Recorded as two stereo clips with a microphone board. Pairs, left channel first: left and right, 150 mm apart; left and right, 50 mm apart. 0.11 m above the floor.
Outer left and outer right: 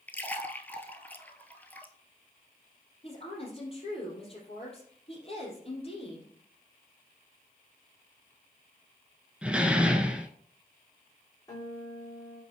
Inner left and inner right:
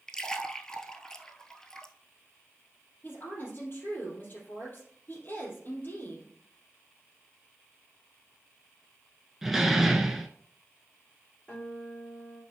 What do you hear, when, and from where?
0.1 s a splash: 10° left (ahead or behind), 0.7 m
3.0 s a woman speaking: 40° left (ahead or behind), 3.5 m
9.4 s a door slam: 5° right (ahead or behind), 0.9 m
11.5 s a guitar: 20° left (ahead or behind), 3.5 m